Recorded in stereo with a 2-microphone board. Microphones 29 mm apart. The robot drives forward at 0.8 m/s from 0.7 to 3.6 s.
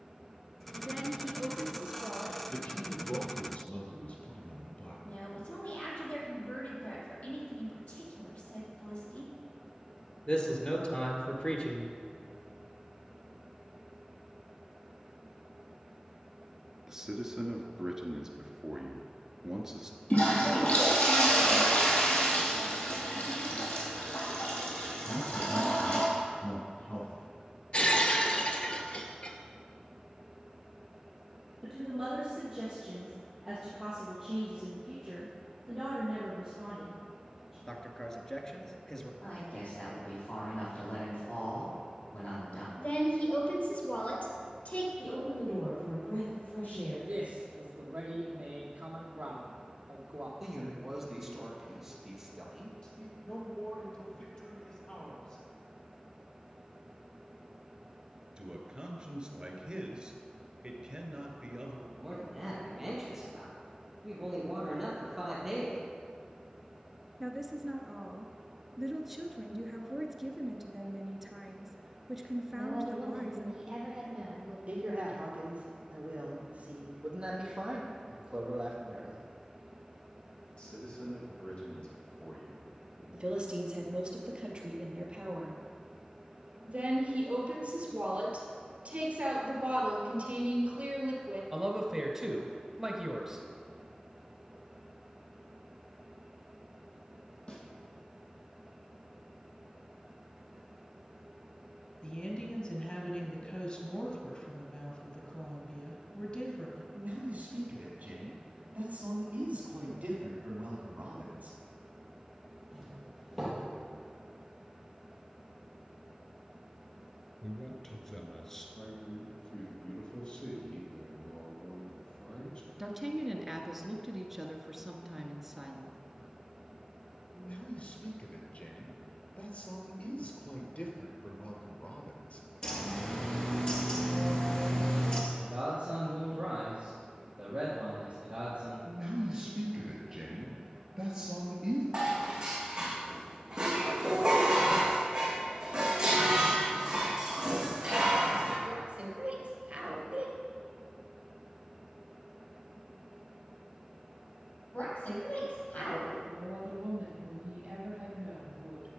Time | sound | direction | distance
0.8 | a woman speaking | 20° right (ahead or behind) | 1.2 m
2.5 | a man speaking | 45° left (ahead or behind) | 2.5 m
5.0 | a woman speaking | 60° left (ahead or behind) | 3 m
10.3 | a man speaking | 45° left (ahead or behind) | 1.8 m
16.9 | a man speaking | 15° right (ahead or behind) | 1.1 m
20.1 | a toilet flushing | 60° left (ahead or behind) | 2.5 m
25.1 | a man speaking | 65° left (ahead or behind) | 4 m
27.7 | breaking glass | 45° left (ahead or behind) | 1.1 m
31.6 | a woman speaking | 5° right (ahead or behind) | 3.5 m
37.7 | a man speaking | 20° left (ahead or behind) | 1.3 m
39.2 | a man speaking | 65° left (ahead or behind) | 4 m
42.8 | a woman speaking | 55° left (ahead or behind) | 2.5 m
45.0 | a woman speaking | 75° left (ahead or behind) | 4 m
47.0 | a man speaking | 45° right (ahead or behind) | 3.5 m
50.4 | a man speaking | 5° right (ahead or behind) | 2.5 m
52.8 | a man speaking | 40° left (ahead or behind) | 3 m
58.4 | a man speaking | 30° right (ahead or behind) | 1.4 m
62.0 | a man speaking | 5° right (ahead or behind) | 2.5 m
67.2 | a woman speaking | 5° right (ahead or behind) | 1.1 m
72.5 | a woman speaking | 20° right (ahead or behind) | 4 m
74.7 | a man speaking | 50° right (ahead or behind) | 3 m
77.0 | a man speaking | 25° right (ahead or behind) | 3 m
80.6 | a man speaking | 40° left (ahead or behind) | 4 m
83.1 | a woman speaking | 30° right (ahead or behind) | 2 m
86.6 | a woman speaking | 45° right (ahead or behind) | 2.5 m
91.5 | a man speaking | 10° right (ahead or behind) | 1.1 m
97.5 | a snare drum | 40° left (ahead or behind) | 2.5 m
102.0 | a woman speaking | 40° left (ahead or behind) | 2 m
106.9 | a man speaking | 60° right (ahead or behind) | 3.5 m
112.7 | a doorbell | 10° left (ahead or behind) | 4 m
117.4 | a man speaking | 15° left (ahead or behind) | 1.2 m
118.8 | a man speaking | 40° left (ahead or behind) | 2.5 m
122.8 | a woman speaking | 5° right (ahead or behind) | 1.1 m
127.3 | a man speaking | 55° left (ahead or behind) | 1.8 m
132.6 | a bird | 35° left (ahead or behind) | 2 m
135.3 | a man speaking | 40° right (ahead or behind) | 3 m
138.8 | a man speaking | 15° right (ahead or behind) | 2.0 m
141.9 | dishes clattering | 25° right (ahead or behind) | 4 m
148.7 | a woman speaking | 45° right (ahead or behind) | 2.5 m
154.7 | a woman speaking | 65° left (ahead or behind) | 4 m
156.2 | a woman speaking | 60° right (ahead or behind) | 3 m